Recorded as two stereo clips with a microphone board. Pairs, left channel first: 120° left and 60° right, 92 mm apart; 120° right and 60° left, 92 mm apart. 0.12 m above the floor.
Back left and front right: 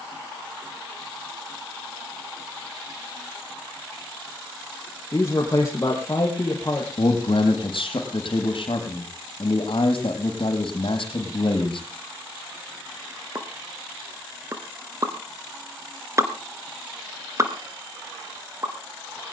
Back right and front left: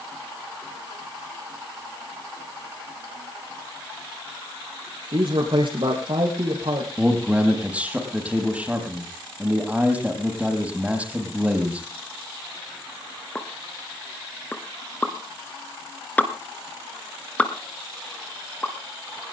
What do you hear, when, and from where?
5.1 s a man speaking: 65° left, 4 m
7.0 s a man speaking: 135° left, 4.5 m
13.3 s a pop: 65° right, 1.7 m